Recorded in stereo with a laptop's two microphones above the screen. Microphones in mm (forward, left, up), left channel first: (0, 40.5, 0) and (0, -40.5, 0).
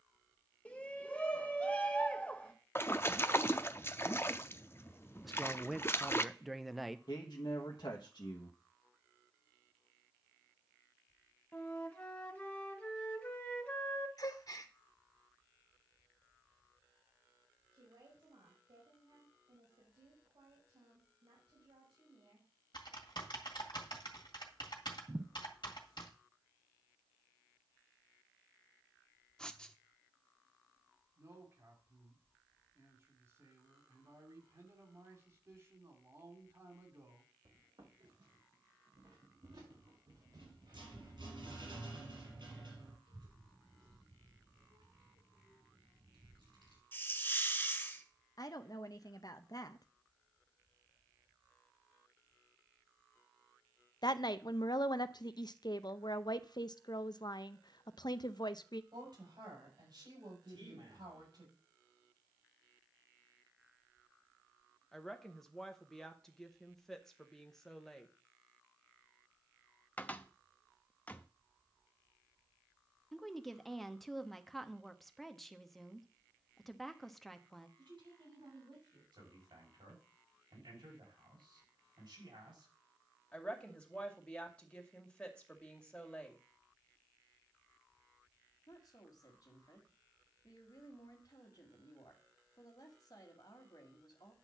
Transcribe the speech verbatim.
Strong winds come dur- during the night. Cage never touched you. She waved him off, tipping him in a subdued, quiet tone not to draw too near. No, Captain, answered the sailor, and I repented of my suspicion a long time ago. I don't know anything about that. That night, when Marilla went up to the east gable, where a white-faced girl was lying, a plaintive voice greeted. Go to her, and she will give you the power to. I reckon his wife will be apt to give him fits for being so late. I'm going to give Anne two of my cotton warp spreads, she resumed. A tobacco stripe one. Did you take anybody with you? So he thanked her and entered the house, and she asked, I reckon his wife will be apt to give him fits for being so late. Not so, said Jimfred. We are really more intelligent than you are, for the left side of our brain was all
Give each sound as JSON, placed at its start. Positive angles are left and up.
{"t": 0.7, "sound": "a shout", "side_deg": 15, "distance_m": 1.7}
{"t": 2.8, "sound": "a splash", "side_deg": 30, "distance_m": 0.5}
{"t": 5.2, "sound": "a man speaking", "side_deg": 0, "distance_m": 0.5}
{"t": 7.1, "sound": "a man speaking", "side_deg": 55, "distance_m": 1.2}
{"t": 11.5, "sound": "a flute", "side_deg": 20, "distance_m": 1.4}
{"t": 14.2, "sound": "a gasp", "side_deg": 50, "distance_m": 1.0}
{"t": 17.7, "sound": "a woman speaking", "side_deg": -85, "distance_m": 4.5}
{"t": 22.7, "sound": "typing on a keyboard", "side_deg": 65, "distance_m": 1.9}
{"t": 25.1, "sound": "a thud", "side_deg": -25, "distance_m": 2.5}
{"t": 29.4, "sound": "writing", "side_deg": 10, "distance_m": 0.8}
{"t": 31.2, "sound": "a man speaking", "side_deg": -40, "distance_m": 2.5}
{"t": 37.5, "sound": "footsteps", "side_deg": -65, "distance_m": 3.0}
{"t": 40.2, "sound": "a rattle", "side_deg": -70, "distance_m": 4.0}
{"t": 43.1, "sound": "a child speaking", "side_deg": -80, "distance_m": 6.5}
{"t": 46.9, "sound": "a hiss", "side_deg": 25, "distance_m": 2.5}
{"t": 48.4, "sound": "a woman speaking", "side_deg": 50, "distance_m": 0.6}
{"t": 54.0, "sound": "a woman speaking", "side_deg": 60, "distance_m": 0.6}
{"t": 58.9, "sound": "a woman speaking", "side_deg": -65, "distance_m": 5.0}
{"t": 60.5, "sound": "a man speaking", "side_deg": -85, "distance_m": 8.0}
{"t": 64.9, "sound": "a woman speaking", "side_deg": 5, "distance_m": 0.9}
{"t": 70.0, "sound": "a cupboard door", "side_deg": 20, "distance_m": 0.7}
{"t": 73.1, "sound": "a woman speaking", "side_deg": 5, "distance_m": 1.0}
{"t": 77.8, "sound": "a woman speaking", "side_deg": -75, "distance_m": 6.5}
{"t": 79.1, "sound": "a man speaking", "side_deg": -75, "distance_m": 5.0}
{"t": 83.3, "sound": "a woman speaking", "side_deg": 15, "distance_m": 2.0}
{"t": 88.7, "sound": "a woman speaking", "side_deg": 50, "distance_m": 2.0}